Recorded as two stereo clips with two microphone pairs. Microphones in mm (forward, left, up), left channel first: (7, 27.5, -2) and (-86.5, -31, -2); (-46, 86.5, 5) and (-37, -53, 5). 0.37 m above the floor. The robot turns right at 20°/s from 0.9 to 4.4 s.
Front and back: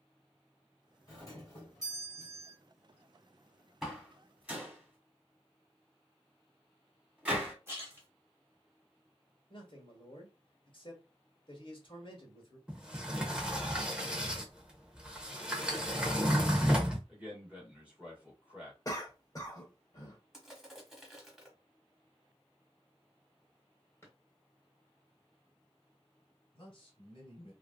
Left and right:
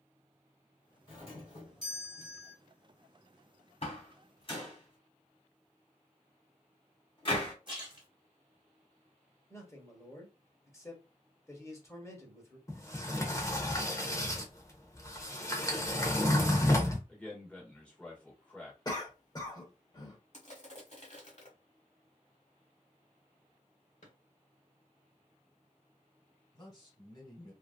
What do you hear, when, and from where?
1.1 s a doorbell: 70° left, 1.8 m; by 2.5 s 95° left, 1.8 m
3.8 s a door slam: 125° left, 1.5 m; by 7.5 s 135° left, 1.5 m
7.7 s a splash: 100° right, 1.3 m
9.5 s a man speaking: 35° left, 1.1 m
12.7 s a sliding door: 140° left, 0.7 m
17.1 s a man speaking: 160° left, 1.2 m
18.9 s a cough: 60° left, 0.9 m
20.3 s crushing: 125° left, 1.2 m
24.0 s a drawer: 95° left, 1.1 m
26.5 s a man speaking: 40° left, 1.7 m